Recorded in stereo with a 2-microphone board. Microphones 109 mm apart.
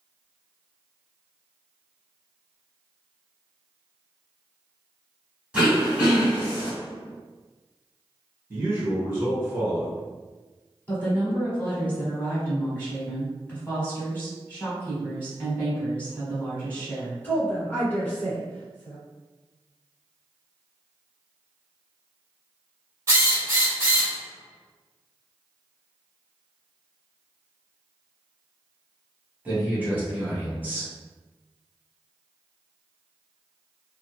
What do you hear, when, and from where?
5.5 s throat clearing: 10° right (ahead or behind), 1.4 m
8.5 s a man speaking: 20° right (ahead or behind), 1.9 m
10.9 s a woman speaking: 20° left (ahead or behind), 1.3 m
17.2 s a woman speaking: 20° left (ahead or behind), 1.4 m
23.1 s a drill: 30° right (ahead or behind), 1.4 m
29.4 s a man speaking: 20° right (ahead or behind), 1.2 m